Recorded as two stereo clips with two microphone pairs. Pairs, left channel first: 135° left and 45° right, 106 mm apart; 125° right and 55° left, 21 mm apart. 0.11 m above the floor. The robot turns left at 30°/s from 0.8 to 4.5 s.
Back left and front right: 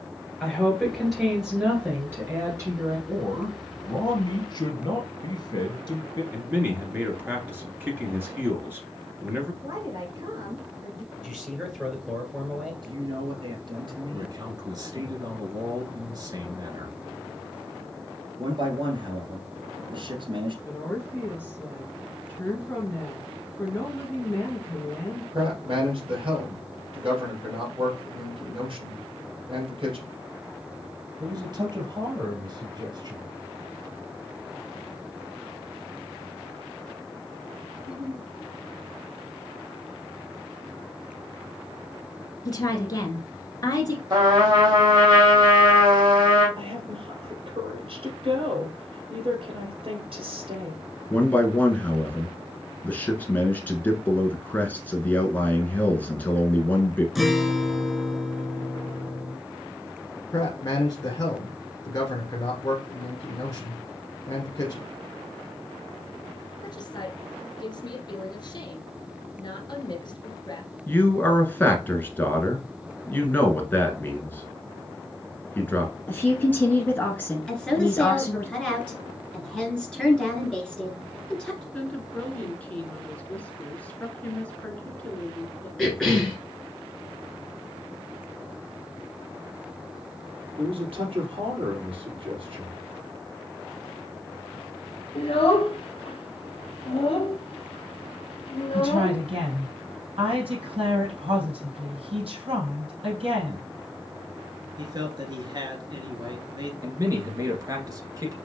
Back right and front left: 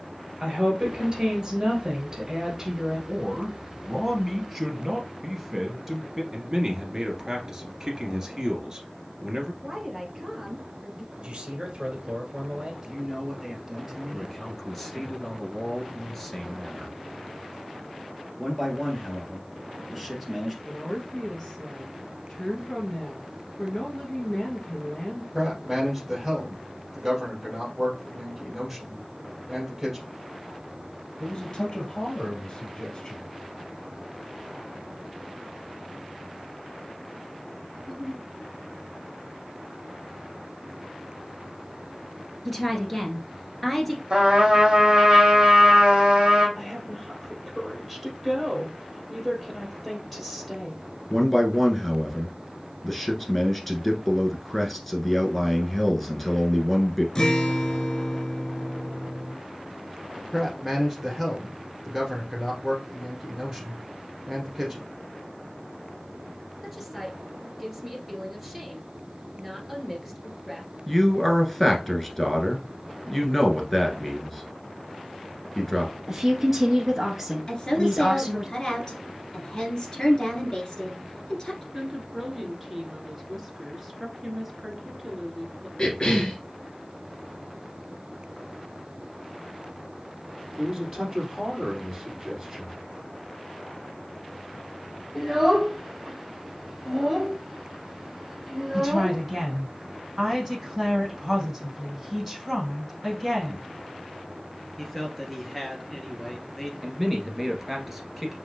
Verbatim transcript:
I hope it contains nothing to add to your... Or, raw meat should not be fed to... And Minnie had made a practice of kicking his heels whenever... Why did I come? Did you see her throw the chloroform away? Do you know what they have done to me? The account was stated on the wall in the same manner. One by one, however, the ships managed... But Orpheus said, turn from them, for no living man can land. Pratt managed the helm. The governor could not work the Yankee notion, and the kitchen. There was a touch of horror in the suggestion. He tried again. I did. I have not the courage to go. Neither can I think to stay. One by one, however, the ships managed to dip below the crests of the outlying hills until only one big... Pratt managed the helm. The governor could not work the Yankee notion, and the kitchen. Such a sight gives me a feeling of shame, not unmixed with wrath. You are a factor's daughter. You know what that means. He dropped. A few continued with oxen. And so the sails were cut out, and hens turned down and basted, and tucked. The hint of bromium came on his whiskers, struck him as particularly funny. There was a touch of horror in the suggestion. No. No. No. He tried again. I declare it positively. He tried again. He felt that he had, anyway, made... And Minnie had made a practice of kicking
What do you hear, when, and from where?
0.4 s a woman speaking: 55° left, 2 m; by 3.0 s 10° right, 2 m
3.1 s a man speaking: 170° left, 2 m; by 6.2 s 125° left, 2 m
6.3 s a man speaking: 10° left, 1.5 m
9.6 s a woman speaking: 15° right, 2.0 m
11.2 s a man speaking: 30° left, 1.6 m
12.8 s a man speaking: 25° right, 1.8 m
14.1 s a man speaking: 40° right, 1.6 m
18.4 s a man speaking: 30° right, 1.9 m
20.6 s a woman speaking: straight behind, 1.4 m
25.3 s a man speaking: 30° right, 3 m
31.2 s a man speaking: 70° right, 1.7 m
37.8 s a giggle: 30° right, 3.5 m
42.5 s a woman speaking: 155° left, 1.3 m
44.1 s a trumpet: 5° left, 2.5 m
46.6 s a woman speaking: 30° right, 3 m
51.1 s a man speaking: 175° left, 1.1 m
57.1 s a guitar: 130° right, 0.6 m
60.3 s a man speaking: 125° left, 1.6 m
66.6 s a woman speaking: 140° left, 1.8 m
70.9 s a man speaking: 175° left, 1.1 m
76.1 s a woman speaking: 110° left, 1.1 m
77.5 s a woman speaking: 150° right, 1.7 m
81.7 s a woman speaking: 90° left, 1.5 m
85.8 s a cough: 140° right, 1.4 m
90.6 s a man speaking: 20° right, 3.5 m
95.2 s a child speaking: 150° left, 2.0 m
98.7 s a woman speaking: 30° right, 4 m
104.8 s a man speaking: 45° right, 1.5 m
106.8 s a man speaking: 25° right, 1.4 m